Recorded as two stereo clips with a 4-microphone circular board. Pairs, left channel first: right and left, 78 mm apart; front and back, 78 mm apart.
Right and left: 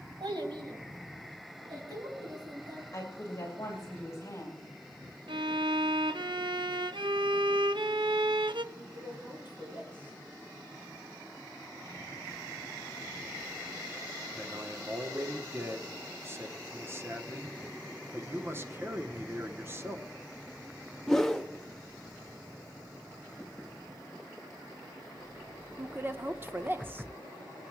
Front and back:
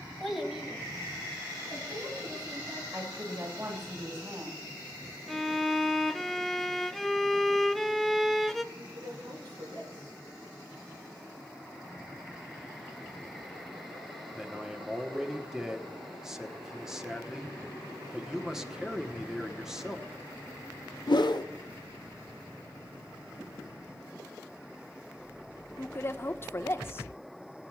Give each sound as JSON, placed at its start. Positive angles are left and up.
{"t": 0.2, "sound": "a child speaking", "azimuth_deg": 85, "distance_m": 3.0}
{"t": 2.9, "sound": "a woman speaking", "azimuth_deg": -135, "distance_m": 3.0}
{"t": 5.3, "sound": "a violin", "azimuth_deg": 90, "distance_m": 0.6}
{"t": 8.7, "sound": "a woman speaking", "azimuth_deg": 155, "distance_m": 5.5}
{"t": 14.3, "sound": "a man speaking", "azimuth_deg": 100, "distance_m": 1.2}
{"t": 21.1, "sound": "a whoosh", "azimuth_deg": -5, "distance_m": 0.8}
{"t": 25.8, "sound": "a woman speaking", "azimuth_deg": 40, "distance_m": 0.8}